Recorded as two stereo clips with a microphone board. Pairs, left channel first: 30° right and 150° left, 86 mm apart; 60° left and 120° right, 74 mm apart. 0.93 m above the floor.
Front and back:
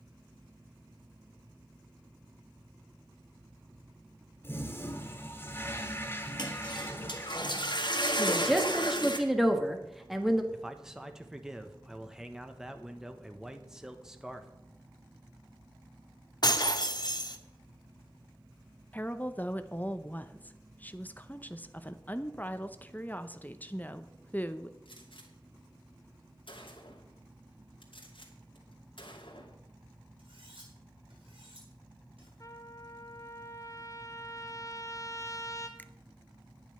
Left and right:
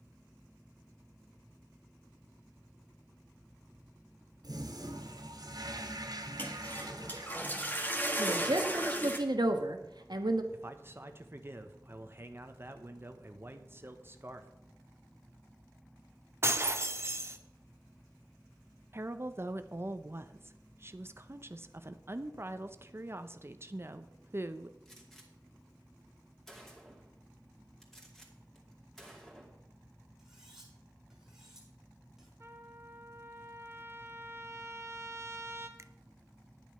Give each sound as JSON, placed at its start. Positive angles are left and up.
{"t": 4.4, "sound": "a toilet flushing", "azimuth_deg": -95, "distance_m": 1.8}
{"t": 6.4, "sound": "a toilet flushing", "azimuth_deg": -5, "distance_m": 1.6}
{"t": 8.2, "sound": "a woman speaking", "azimuth_deg": -120, "distance_m": 1.5}
{"t": 10.5, "sound": "a man speaking", "azimuth_deg": -130, "distance_m": 1.0}
{"t": 16.4, "sound": "breaking glass", "azimuth_deg": -65, "distance_m": 1.0}
{"t": 18.9, "sound": "a woman speaking", "azimuth_deg": -90, "distance_m": 0.7}
{"t": 24.9, "sound": "a gunshot", "azimuth_deg": -25, "distance_m": 2.5}
{"t": 30.2, "sound": "cutlery clinking", "azimuth_deg": 155, "distance_m": 6.0}
{"t": 32.4, "sound": "a trumpet", "azimuth_deg": -75, "distance_m": 1.3}
{"t": 35.8, "sound": "a finger snap", "azimuth_deg": -95, "distance_m": 0.5}